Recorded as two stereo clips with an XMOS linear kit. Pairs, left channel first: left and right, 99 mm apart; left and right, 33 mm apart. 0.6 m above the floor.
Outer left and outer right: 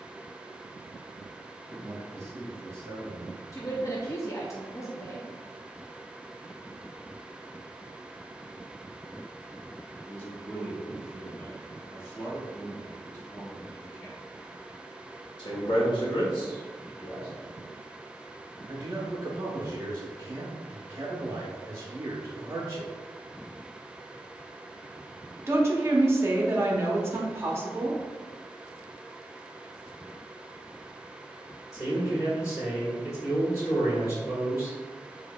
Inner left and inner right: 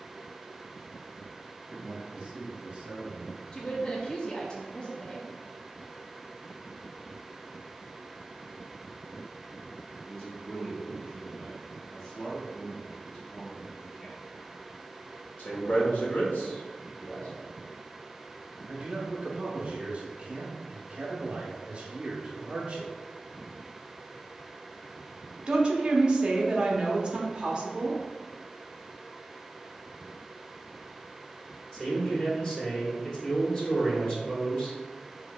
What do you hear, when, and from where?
1.7 s a man speaking: 20° right (ahead or behind), 1.3 m; by 3.4 s 35° right (ahead or behind), 1.5 m
3.5 s a woman speaking: 30° left (ahead or behind), 0.6 m
10.1 s a man speaking: 20° left (ahead or behind), 1.3 m
15.4 s a man speaking: 55° left (ahead or behind), 1.6 m
18.7 s a man speaking: 30° right (ahead or behind), 0.7 m
25.5 s a woman speaking: 25° right (ahead or behind), 1.0 m
31.7 s a man speaking: 30° left (ahead or behind), 1.8 m